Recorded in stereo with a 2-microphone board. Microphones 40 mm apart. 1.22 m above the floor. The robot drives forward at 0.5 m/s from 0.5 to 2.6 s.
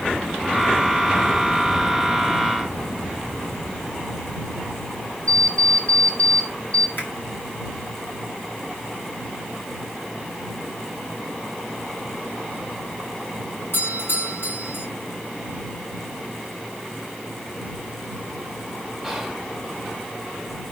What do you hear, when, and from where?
5.3 s an alarm clock: 35° left (ahead or behind), 7.5 m
7.0 s a finger snap: 60° left (ahead or behind), 4.5 m
13.7 s a doorbell: 70° left (ahead or behind), 4.5 m
19.0 s whispering: 5° right (ahead or behind), 2.5 m